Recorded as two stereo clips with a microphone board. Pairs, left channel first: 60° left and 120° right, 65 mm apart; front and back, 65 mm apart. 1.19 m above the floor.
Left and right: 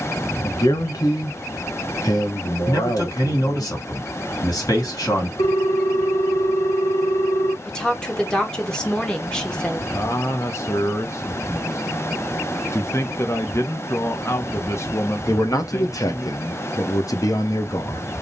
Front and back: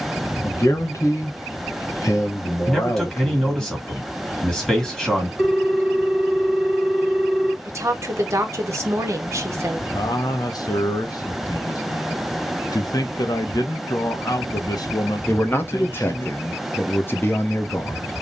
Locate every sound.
0.4 s a man speaking: 40° left, 0.6 m
2.7 s a man speaking: 85° left, 1.4 m
5.4 s a ringtone: 85° left, 0.9 m
7.7 s a woman speaking: 135° left, 0.8 m
9.9 s a man speaking: 15° left, 0.6 m
15.3 s a man speaking: 50° left, 0.6 m